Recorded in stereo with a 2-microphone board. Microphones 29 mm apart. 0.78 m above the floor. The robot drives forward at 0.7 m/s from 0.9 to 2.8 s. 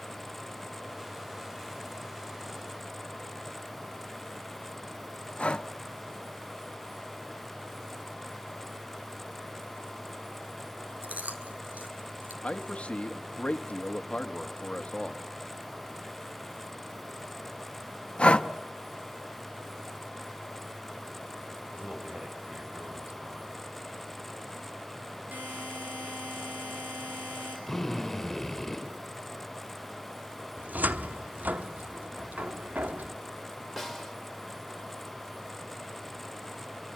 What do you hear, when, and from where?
5.4 s breathing: 40° left (ahead or behind), 0.9 m
11.0 s chewing: 65° right (ahead or behind), 3 m
12.4 s a man speaking: 45° left (ahead or behind), 1.5 m
18.2 s breathing: 40° left (ahead or behind), 1.1 m
21.7 s a man speaking: 45° right (ahead or behind), 4 m
25.3 s a buzzer: 80° right, 8 m
27.7 s a drill: 5° left (ahead or behind), 7 m
30.6 s a cupboard door: 70° right (ahead or behind), 1.0 m
33.8 s a snare drum: centre (ahead or behind), 3 m